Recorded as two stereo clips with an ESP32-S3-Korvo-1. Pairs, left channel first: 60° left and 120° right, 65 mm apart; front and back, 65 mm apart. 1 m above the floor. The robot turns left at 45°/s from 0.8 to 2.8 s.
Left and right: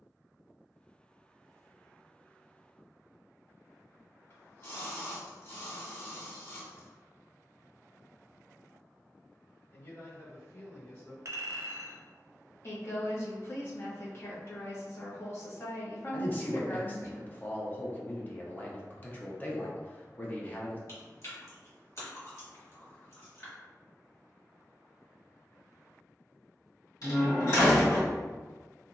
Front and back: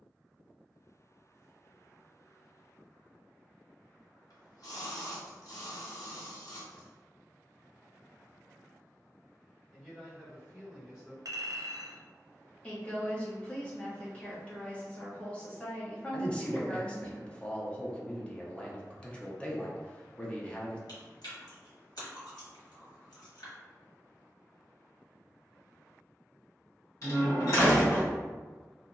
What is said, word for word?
And yet I have a feeling as though a go-as-you-please method characterizes our whole society I from didn't see what kindergarten. Memphis meant, but the fall, the whole community had a land of perpetual daylight where the inhabitants.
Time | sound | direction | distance
4.3 | a splash | 10° left | 0.9 m
9.7 | a man speaking | 90° left | 1.3 m
11.2 | a clink | 160° right | 0.5 m
12.6 | a woman speaking | 60° left | 0.8 m
16.1 | a man speaking | 50° left | 0.6 m
20.9 | chewing | 15° left | 1.3 m
27.0 | a door slam | 40° left | 1.8 m